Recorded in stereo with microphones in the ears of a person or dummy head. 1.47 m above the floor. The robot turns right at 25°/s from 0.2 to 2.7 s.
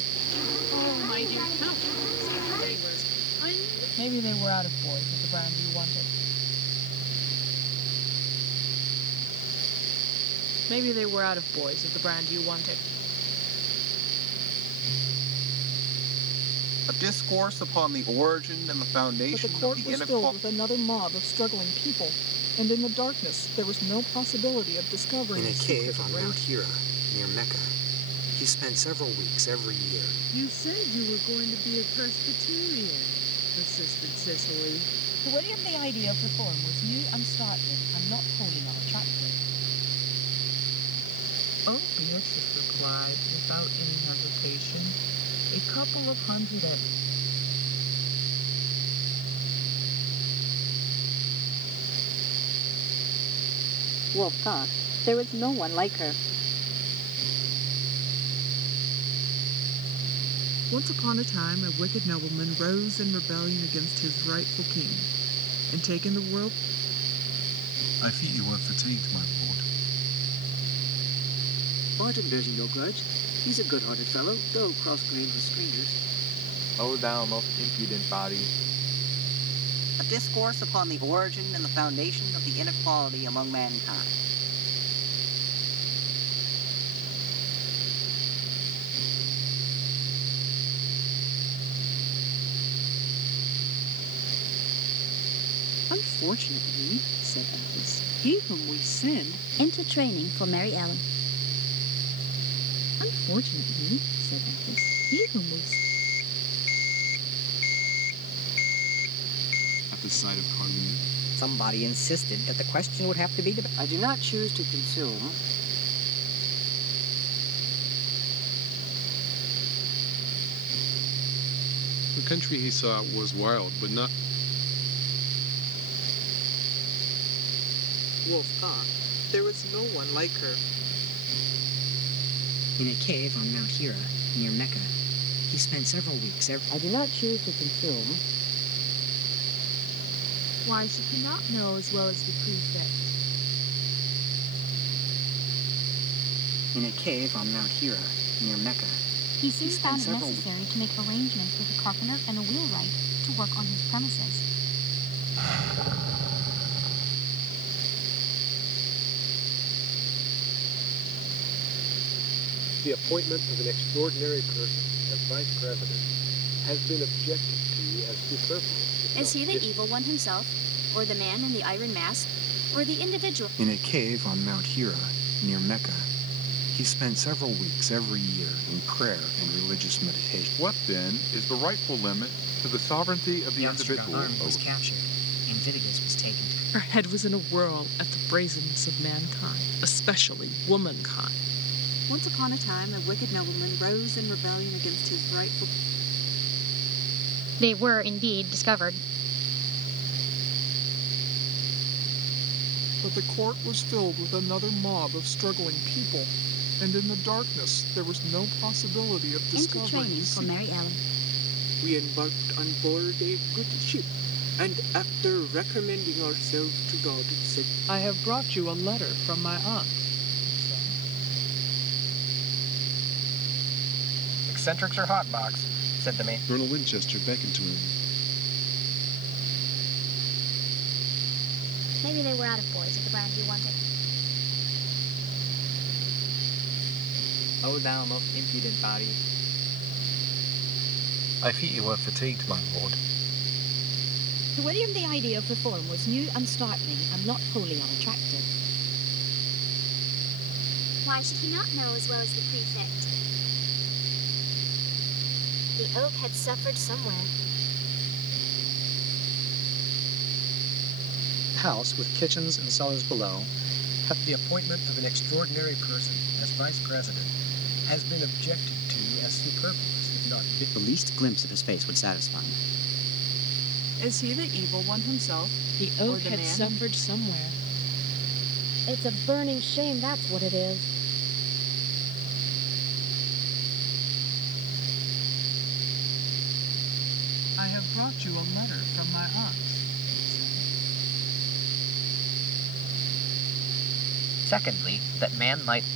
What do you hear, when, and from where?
0.7 s a woman speaking: 75° left; by 3.9 s 125° left
4.0 s a woman speaking: 25° left (ahead or behind)
10.7 s a woman speaking: 70° right (ahead or behind)
16.9 s a man speaking: 75° right (ahead or behind)
19.3 s a woman speaking: 25° left (ahead or behind)
25.4 s a man speaking: 80° right
30.3 s a woman speaking: 50° left (ahead or behind)
35.2 s a woman speaking: 35° left (ahead or behind)
41.7 s a woman speaking: 85° left
54.1 s a woman speaking: 10° left (ahead or behind)
60.7 s a woman speaking: 75° right (ahead or behind)
68.0 s a man speaking: 80° left
72.0 s a man speaking: 75° left (ahead or behind)
76.8 s a man speaking: centre (ahead or behind)
80.0 s a man speaking: 75° right (ahead or behind)
95.9 s a woman speaking: 45° left (ahead or behind)
99.6 s a woman speaking: 55° left (ahead or behind)
103.0 s a woman speaking: 70° left (ahead or behind)
104.8 s an alarm clock: 65° left (ahead or behind)
109.9 s a man speaking: 50° left (ahead or behind)
111.4 s a man speaking: 40° left (ahead or behind)
113.8 s a man speaking: 30° right (ahead or behind)
122.2 s a man speaking: 70° left (ahead or behind)
128.2 s a woman speaking: 80° left
132.8 s a man speaking: 65° left (ahead or behind)
136.7 s a man speaking: 25° left (ahead or behind)
140.7 s a woman speaking: 60° left (ahead or behind)
146.7 s a man speaking: 15° right (ahead or behind)
149.4 s a woman speaking: 20° left (ahead or behind)
155.4 s a whoosh: 80° right
162.8 s a man speaking: 5° left (ahead or behind)
169.2 s a woman speaking: 65° right (ahead or behind)
173.6 s a man speaking: 45° right (ahead or behind)
180.6 s a man speaking: 15° left (ahead or behind)
183.6 s a man speaking: 80° left
186.7 s a woman speaking: 70° left (ahead or behind)
192.1 s a woman speaking: 70° left (ahead or behind)
197.6 s a woman speaking: 20° right (ahead or behind)
203.0 s a woman speaking: 60° right (ahead or behind)
209.6 s a woman speaking: 80° left
211.8 s a woman speaking: 60° right (ahead or behind)
217.9 s a woman speaking: 5° left (ahead or behind)
224.5 s a man speaking: 15° right (ahead or behind)
226.5 s a man speaking: 45° left (ahead or behind)
232.0 s a woman speaking: 75° right (ahead or behind)
237.6 s a man speaking: 40° left (ahead or behind)
241.4 s a man speaking: 15° right (ahead or behind)
244.6 s a woman speaking: 40° right (ahead or behind)
251.1 s a woman speaking: 80° left
255.8 s a woman speaking: 90° right
261.6 s a man speaking: 15° right (ahead or behind)
264.2 s a man speaking: 55° left (ahead or behind)
270.8 s a man speaking: 75° left (ahead or behind)
274.0 s a woman speaking: 65° right (ahead or behind)
275.8 s a woman speaking: 50° left (ahead or behind)
278.9 s a woman speaking: 25° right (ahead or behind)
287.6 s a woman speaking: 85° left
294.5 s a man speaking: 5° left (ahead or behind)